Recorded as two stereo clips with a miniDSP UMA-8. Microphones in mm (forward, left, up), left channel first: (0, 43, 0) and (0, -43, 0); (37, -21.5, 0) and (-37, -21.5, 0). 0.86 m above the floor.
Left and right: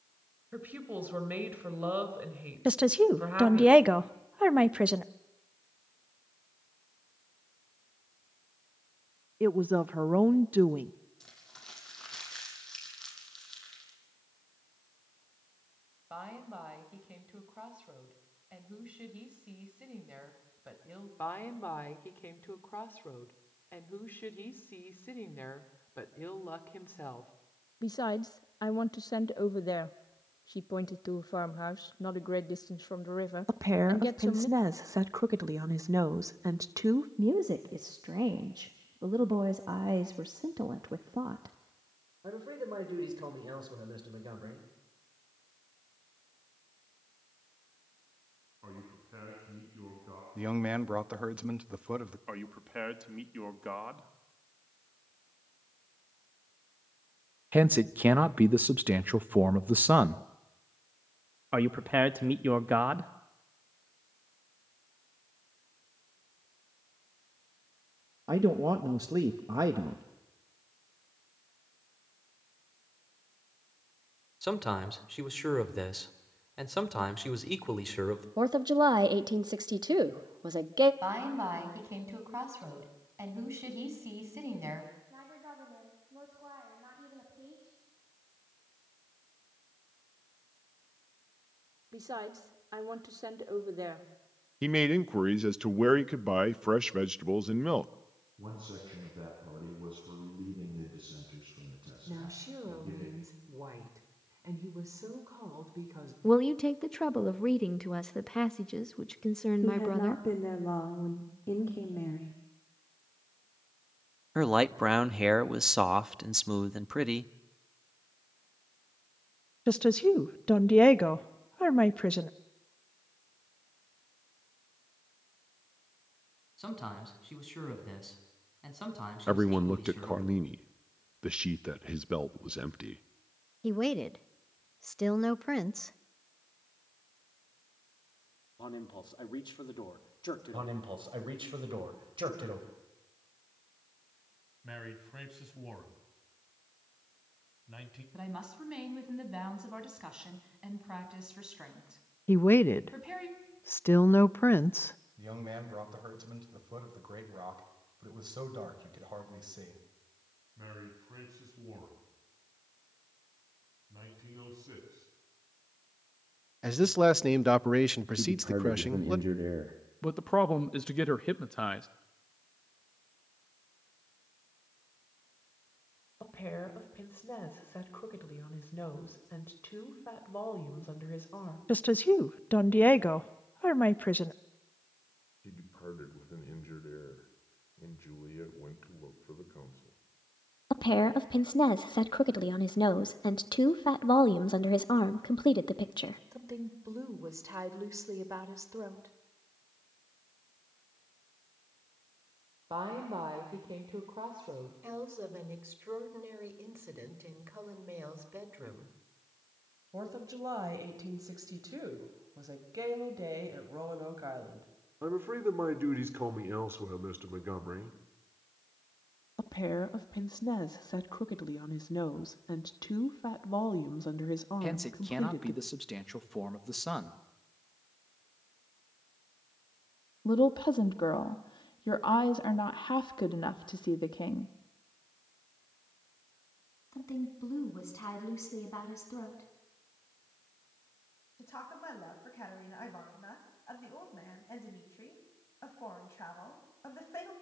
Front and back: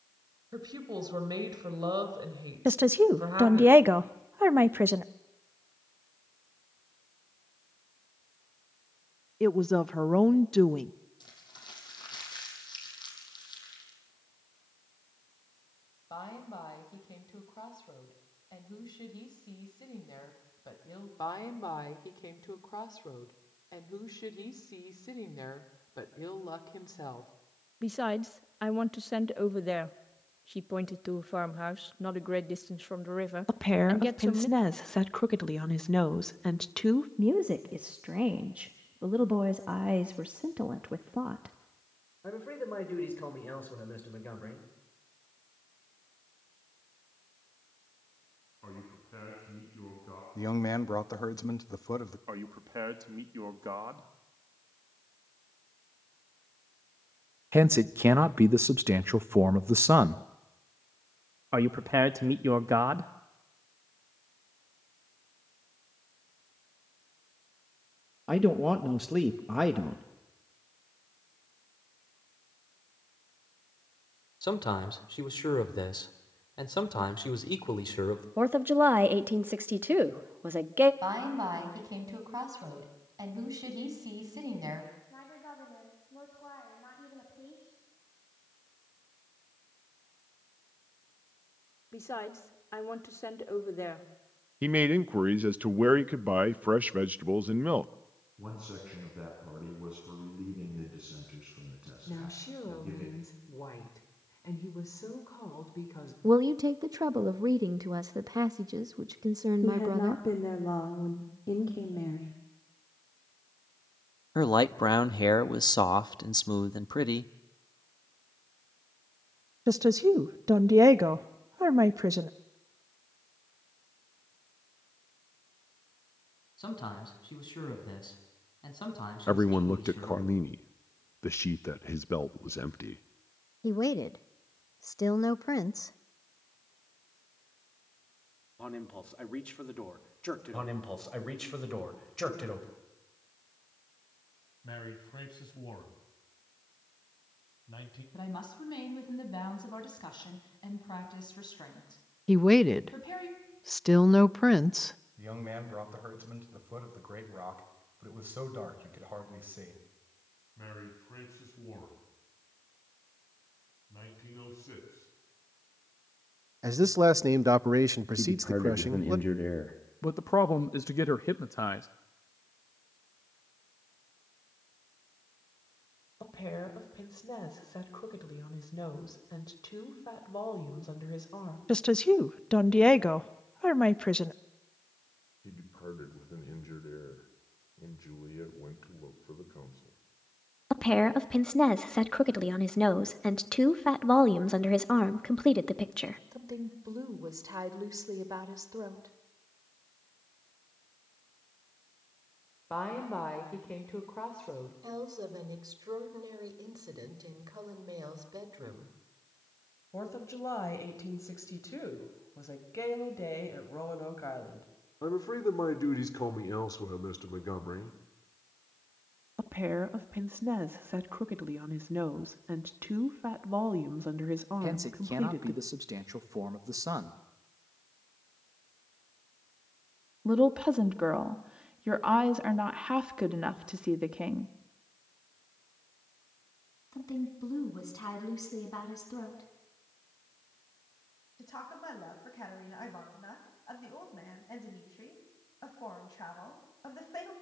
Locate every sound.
0.5 s a woman speaking: 160° right, 4 m
2.6 s a woman speaking: 155° right, 0.7 m
9.4 s a woman speaking: 75° right, 0.5 m
11.2 s crumpling: 5° left, 5.5 m
16.1 s a woman speaking: 15° right, 5.5 m
21.2 s a woman speaking: 25° left, 2.5 m
27.8 s a woman speaking: 90° left, 0.6 m
33.5 s a woman speaking: 80° right, 1.0 m
37.2 s a woman speaking: 110° right, 1.1 m
42.2 s a man speaking: 65° right, 4.5 m
48.6 s a man speaking: 45° right, 7.5 m
50.4 s a man speaking: 15° right, 1.0 m
52.3 s a man speaking: 170° right, 1.7 m
57.5 s a man speaking: 145° right, 0.5 m
61.5 s a man speaking: 150° right, 0.7 m
68.3 s a man speaking: 95° right, 1.3 m
74.4 s a man speaking: straight ahead, 2.5 m
78.4 s a woman speaking: 120° right, 1.2 m
81.0 s a woman speaking: 145° right, 6 m
85.1 s a woman speaking: 45° right, 6 m
91.9 s a woman speaking: 50° right, 2 m
94.6 s a man speaking: 160° right, 0.5 m
98.4 s a man speaking: 105° right, 7.5 m
102.1 s a woman speaking: 40° right, 3.5 m
106.2 s a woman speaking: 170° left, 0.7 m
109.6 s a woman speaking: 30° left, 2 m
114.3 s a man speaking: 5° right, 0.8 m
119.7 s a woman speaking: 165° left, 0.7 m
126.6 s a man speaking: straight ahead, 6 m
129.3 s a man speaking: 20° right, 0.5 m
133.6 s a woman speaking: 5° left, 0.6 m
138.6 s a man speaking: 75° left, 2 m
140.5 s a man speaking: 85° right, 5 m
144.6 s a man speaking: 5° right, 5 m
148.1 s a woman speaking: 10° right, 5.5 m
152.3 s a woman speaking: 85° left, 0.5 m
155.2 s a man speaking: 120° right, 5 m
160.6 s a man speaking: 50° right, 8 m
166.6 s a man speaking: 175° right, 0.5 m
168.2 s a man speaking: 60° right, 1.7 m
170.0 s a man speaking: 10° left, 0.6 m
176.2 s a woman speaking: 25° left, 4.5 m
181.7 s a woman speaking: 60° left, 0.7 m
185.4 s a man speaking: 30° left, 3.5 m
190.7 s a woman speaking: 80° left, 1.4 m
196.3 s a woman speaking: 140° right, 3 m
202.7 s a woman speaking: 75° right, 3.5 m
204.8 s a woman speaking: 150° right, 3.5 m
209.9 s a woman speaking: 45° right, 5 m
215.0 s a man speaking: 30° right, 2.5 m
219.4 s a woman speaking: 125° left, 1.2 m
224.6 s a man speaking: 175° left, 1.4 m
230.2 s a woman speaking: 105° left, 1.4 m
236.9 s a woman speaking: 35° left, 6.5 m
241.4 s a woman speaking: 30° left, 6.5 m